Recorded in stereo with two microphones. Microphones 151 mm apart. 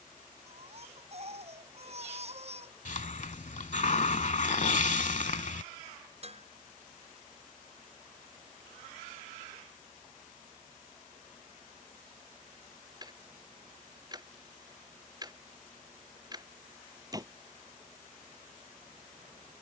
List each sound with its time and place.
0.5 s a baby crying: 45° right (ahead or behind)
2.9 s a hiss: 55° left (ahead or behind)
6.2 s dishes clattering: 45° right (ahead or behind)
13.0 s ticking: 25° right (ahead or behind)
17.1 s a door slam: 25° right (ahead or behind)